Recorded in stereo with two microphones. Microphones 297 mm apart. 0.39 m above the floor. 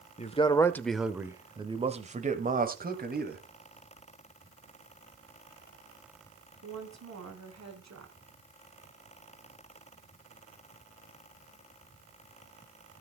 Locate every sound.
0.2 s a man speaking: 25° left (ahead or behind), 1.0 m; by 3.4 s 35° right (ahead or behind), 2.5 m
6.6 s a woman speaking: 70° right (ahead or behind), 4 m